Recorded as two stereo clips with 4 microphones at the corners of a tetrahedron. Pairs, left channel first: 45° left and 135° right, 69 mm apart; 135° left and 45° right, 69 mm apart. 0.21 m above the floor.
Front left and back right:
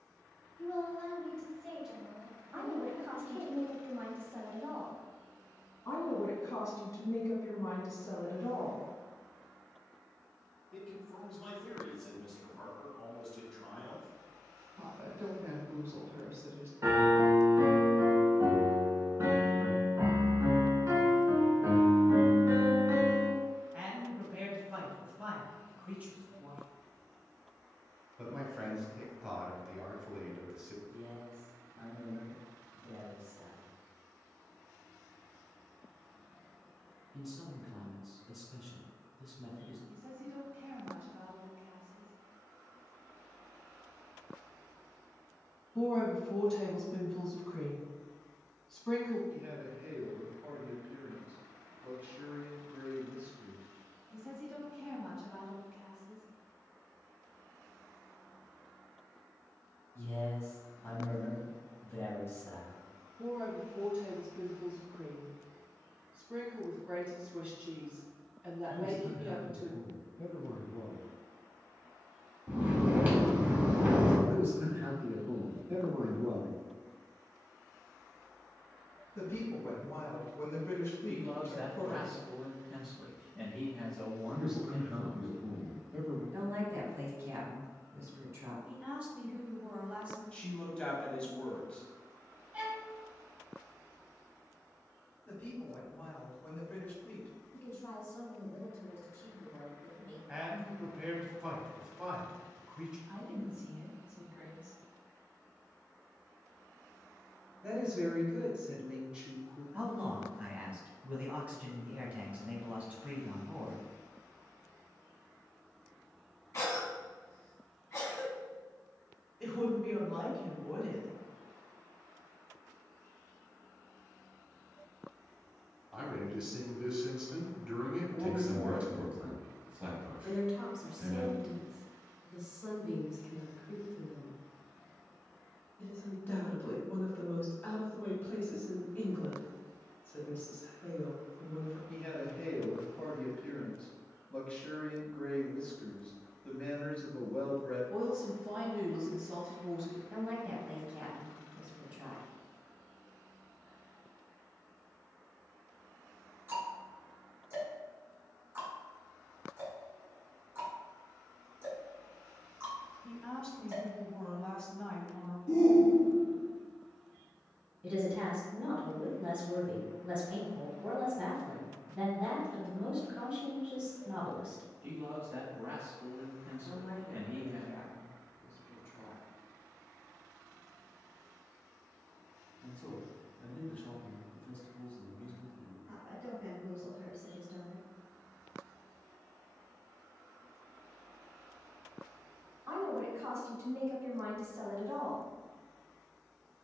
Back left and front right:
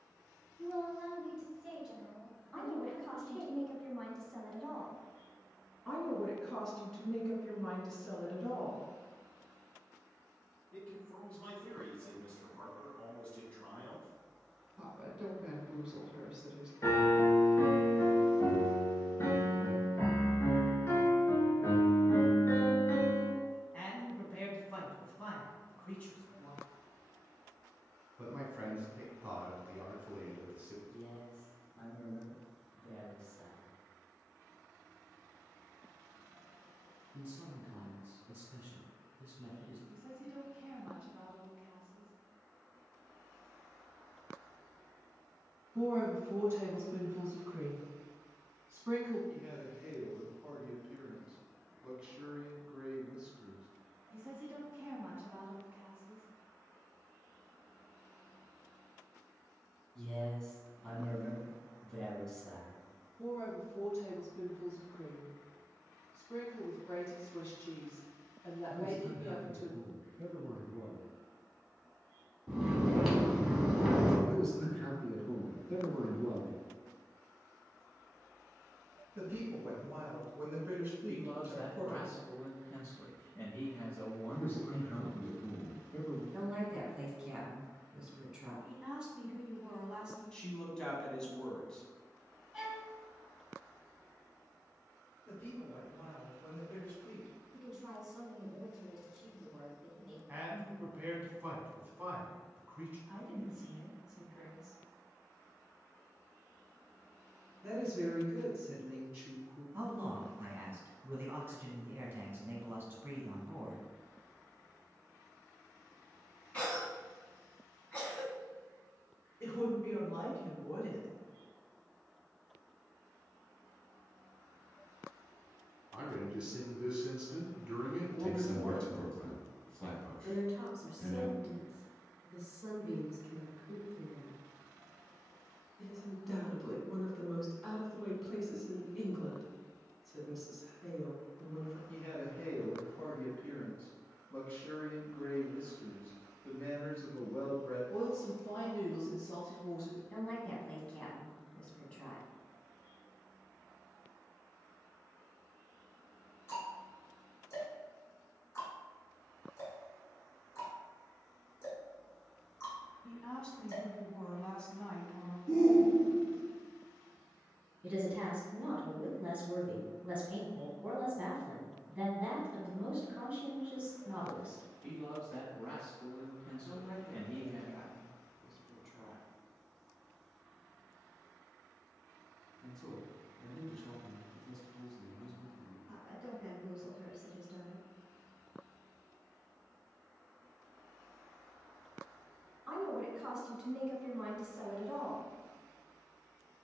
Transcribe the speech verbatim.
You will allow me to say, General, I know what it cost you to make up your mind to sell it at all. I know what it cost you to make up your mind to sell it at all. It confirms my theory, said Mister Parker, almost in triumph. Papa, don't bamboozle parasitic. And we prepared to fight with fire, creatures of water. Let my friends take thought of the artful aid of the city. Yes, unlimited, very subtle. In some climates, especially, this method is... He says you don't care much about old castles. Pour over four tablespoonfuls of cream. Sprinkle... He had a halo with a party appearance. Luxuriant gray whiskers. He says you don't care much about old castles. Yes, I murmured, very subtle. Pour over four tablespoonfuls of cream. Sprinkle with grated Swiss cheese, and let bake in the oven to February twelfth. Most unhappy at home, February twelfth. The people went wild when the British fleet he loves that close. Rascal intensely, and he has a wonderful control. Don't like that place, Captain, whispered Trot. He asked me who you were last night. She looked up at his words. The people went wild when the British fleet. He can try so many militaries to cheapen the war, couldn't he? And we prepared to fight with fire, creatures. I didn't see it, said Grace. That is very good, said Ling Chu Ku. How long, I asked, will the oxygen in the air tanks enable us to breathe on board? It wouldn't be unlike him, would it? I'm ready to sink this instant during it. Take some words for Flatbush. And their tops are sand dunes. The sunbeams cannot creep through them. It is undoubtedly one of the most out-of-the-way places in England, said Missus Hale from one of her... He had a hale with a party appearance, luxuriant grey whiskers, the manners of a well-bred... Boil some fine noodles in salted water to... Don't like that place, Captain, whispered Trot. He asked me who you were last night on our... It is a task not a whit less worthy, less painful, or less baffling than that of the most conscientious novelist. He loves that rascal intensely. Don't like that and he has... Captain, whispered Trot. And so, I've been to shopping at the festivals in Western England. Papa, don't bamboozle her, said his daughter. I know what it cost you to make up your mind to sell it at all.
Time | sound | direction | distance
0.6 | a woman speaking | 20° left | 1.8 m
2.5 | a woman speaking | 150° right | 1.1 m
5.8 | a woman speaking | 55° left | 1.6 m
10.7 | a man speaking | 110° left | 1.6 m
14.8 | a woman speaking | 115° right | 1.3 m
16.8 | a piano | 175° right | 0.8 m
23.7 | a man speaking | straight behind | 1.4 m
28.2 | a man speaking | 65° right | 1.0 m
30.9 | a man speaking | 165° right | 1.8 m
37.1 | a man speaking | 45° right | 1.0 m
39.9 | a woman speaking | 105° right | 1.4 m
45.8 | a woman speaking | 35° right | 1.3 m
49.3 | a man speaking | 110° right | 1.1 m
54.1 | a woman speaking | 65° right | 1.6 m
60.0 | a man speaking | 60° left | 1.4 m
63.2 | a woman speaking | 170° left | 1.6 m
68.7 | a man speaking | 15° right | 1.3 m
72.5 | snoring | 120° right | 1.3 m
74.3 | a man speaking | 150° right | 1.5 m
79.2 | a woman speaking | 10° left | 1.5 m
81.1 | a man speaking | 140° left | 1.2 m
84.3 | a man speaking | 145° left | 1.3 m
86.3 | a woman speaking | 120° right | 1.5 m
88.7 | a woman speaking | 100° right | 1.0 m
90.3 | a woman speaking | 80° left | 1.0 m
92.5 | a violin | 115° right | 1.4 m
95.3 | a woman speaking | 90° left | 1.8 m
97.5 | a woman speaking | 30° left | 1.3 m
100.3 | a man speaking | 65° right | 1.1 m
103.1 | a woman speaking | 110° right | 1.3 m
107.6 | a woman speaking | 80° right | 1.3 m
109.7 | a man speaking | 75° right | 1.2 m
116.5 | a cough | 70° left | 2.0 m
119.4 | a woman speaking | 135° left | 1.9 m
125.9 | a man speaking | 80° right | 1.0 m
128.2 | a man speaking | 170° right | 1.3 m
130.2 | a woman speaking | 60° right | 1.0 m
135.8 | a woman speaking | 45° left | 1.5 m
141.9 | a man speaking | 100° left | 1.1 m
147.9 | a woman speaking | 170° left | 1.4 m
150.1 | a woman speaking | straight behind | 1.1 m
156.5 | ticking | 175° left | 2.0 m
163.0 | a woman speaking | 90° left | 1.0 m
165.5 | a shout | 70° left | 1.7 m
167.8 | a woman speaking | 85° right | 1.7 m
174.8 | a man speaking | 160° right | 1.4 m
176.6 | a woman speaking | 45° left | 1.4 m
182.6 | a man speaking | 65° left | 1.0 m
185.9 | a woman speaking | 110° right | 1.2 m
192.7 | a woman speaking | 120° right | 1.4 m